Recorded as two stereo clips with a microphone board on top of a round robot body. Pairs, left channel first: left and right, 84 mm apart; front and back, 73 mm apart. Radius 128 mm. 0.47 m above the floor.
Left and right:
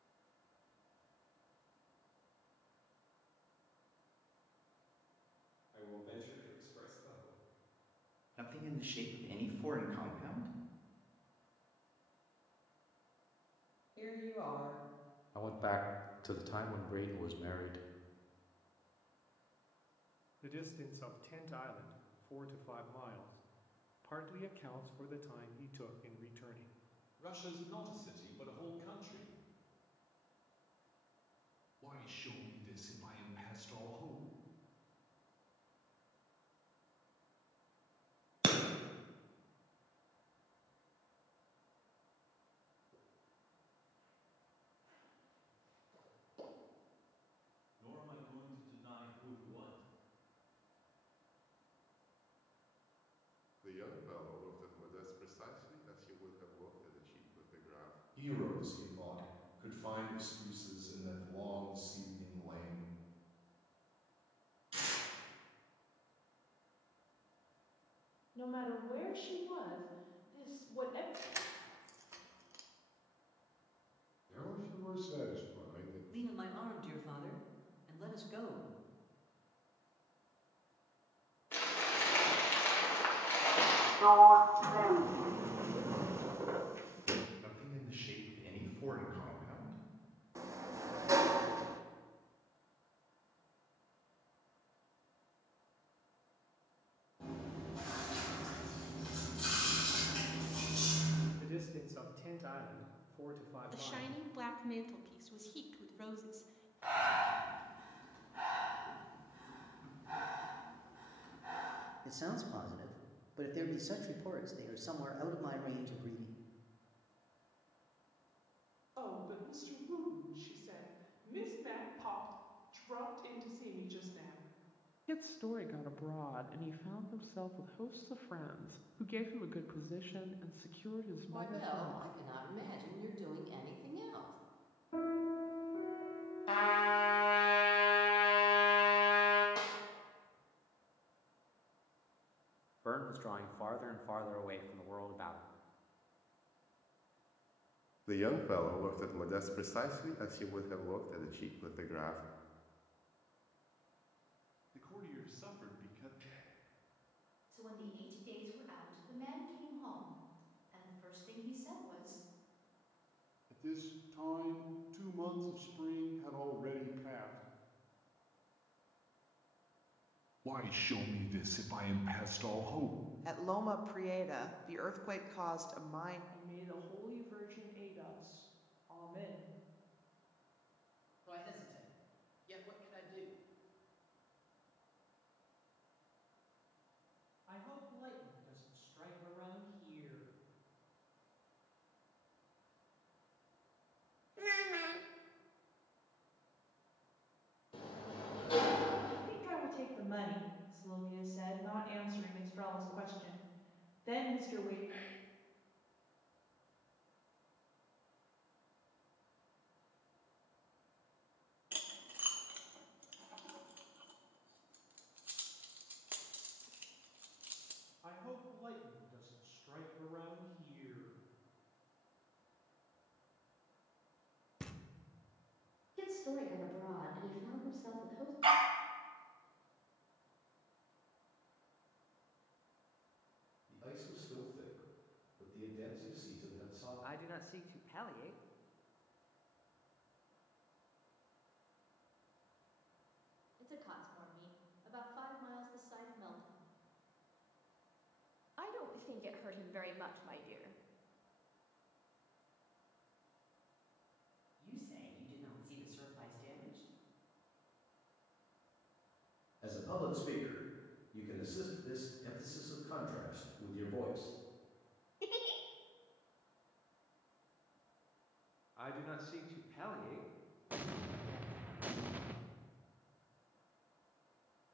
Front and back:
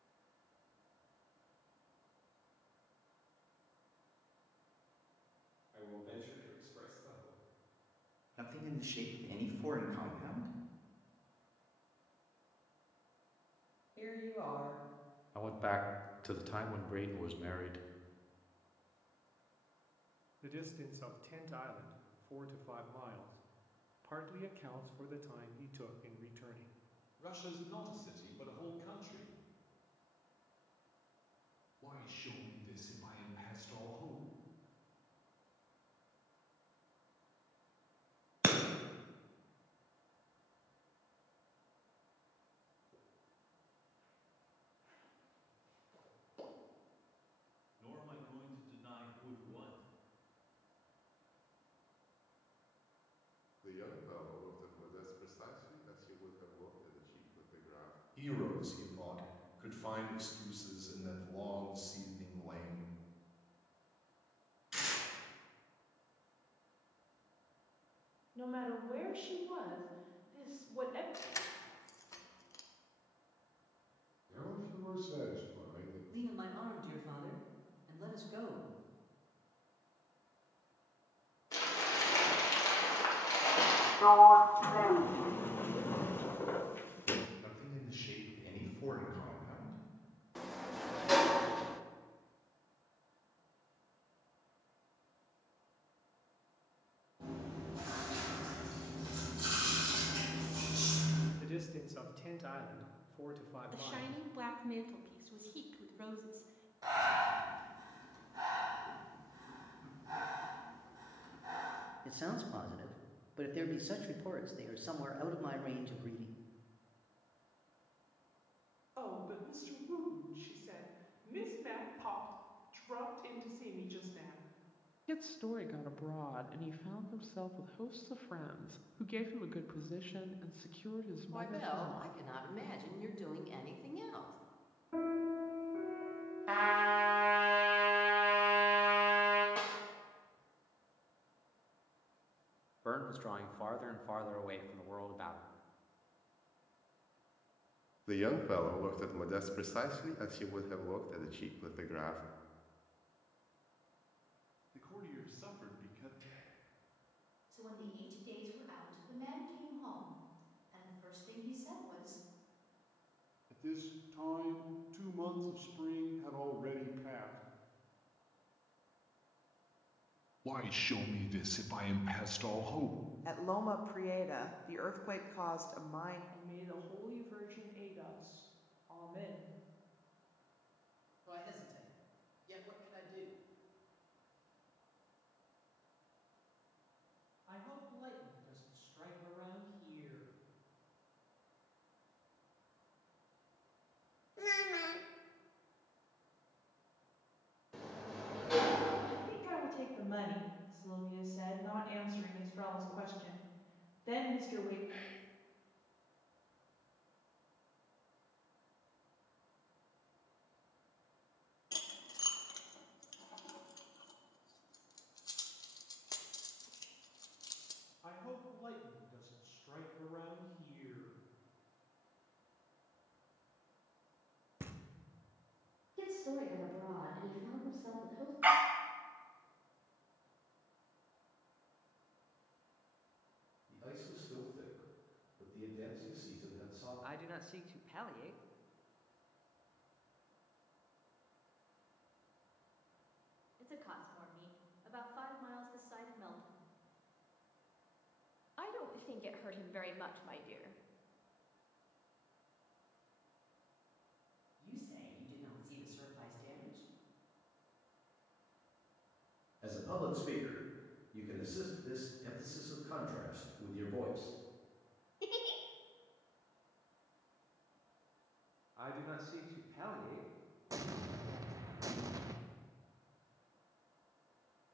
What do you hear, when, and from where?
5.7 s a man speaking: 115° left, 4 m
8.4 s a man speaking: 150° right, 1.8 m
14.0 s a woman speaking: 50° left, 2.5 m
15.3 s a man speaking: 75° left, 1.0 m
20.4 s a man speaking: 140° left, 0.9 m
27.2 s a man speaking: 40° left, 1.9 m
31.8 s a man speaking: 5° right, 2.5 m
38.4 s breaking glass: 120° right, 0.8 m
42.9 s a zipper: 115° right, 3 m
47.8 s a man speaking: 110° right, 2.5 m
53.6 s a man speaking: 5° right, 1.8 m
58.2 s a man speaking: 90° right, 2.5 m
64.7 s tearing paper: 95° right, 2.5 m
68.3 s a woman speaking: 105° left, 2.0 m
71.1 s keys jangling: 40° right, 1.0 m
74.3 s a man speaking: straight behind, 3 m
76.1 s a man speaking: 175° right, 1.6 m
81.5 s crumpling: 25° left, 2.5 m
84.0 s a sliding door: 45° right, 0.6 m
87.4 s a man speaking: 25° right, 2 m
90.3 s a sliding door: 90° right, 0.6 m
97.2 s chewing: 170° left, 4 m
101.4 s a man speaking: 95° right, 1.1 m
103.7 s a woman speaking: straight behind, 1.2 m
106.8 s breathing: 155° right, 1.8 m
112.0 s a man speaking: 120° right, 1.1 m
119.0 s a woman speaking: 125° right, 1.9 m
125.1 s a woman speaking: 50° left, 0.8 m
131.3 s a woman speaking: 75° right, 1.3 m
134.9 s a piano: 115° left, 1.5 m
136.5 s a trumpet: 110° left, 0.9 m
139.6 s a snare drum: 65° left, 1.8 m
142.8 s a man speaking: 60° left, 0.8 m
148.1 s a man speaking: 65° left, 0.9 m
154.7 s a man speaking: 145° right, 1.4 m
156.2 s whispering: 165° right, 2.5 m
157.5 s a woman speaking: 150° right, 3.5 m
163.5 s a man speaking: 140° right, 1.2 m
170.4 s a man speaking: 75° right, 0.9 m
173.2 s a woman speaking: 10° right, 0.7 m
176.3 s a woman speaking: 140° right, 1.2 m
181.3 s a man speaking: 160° left, 2.5 m
187.5 s a man speaking: 150° right, 3.5 m
194.4 s a child speaking: 30° right, 0.7 m
197.7 s a sliding door: 85° left, 1.3 m
199.1 s a woman speaking: 30° left, 1.8 m
204.9 s whispering: 50° left, 0.8 m
211.7 s cutlery clinking: 25° right, 0.8 m
218.0 s a man speaking: 40° right, 1.5 m
224.6 s knocking: 165° left, 0.7 m
226.0 s a woman speaking: 175° left, 2 m
228.4 s a dog barking: 115° right, 0.9 m
233.7 s a man speaking: 160° right, 2.5 m
237.0 s a man speaking: 120° left, 0.8 m
243.6 s a woman speaking: 120° right, 1.6 m
248.6 s a woman speaking: 50° right, 0.9 m
254.6 s a woman speaking: 160° right, 4 m
259.6 s a man speaking: 130° left, 2.5 m
265.2 s a giggle: 30° left, 0.8 m
268.8 s a man speaking: 170° left, 1.1 m
270.7 s an explosion: 155° right, 0.6 m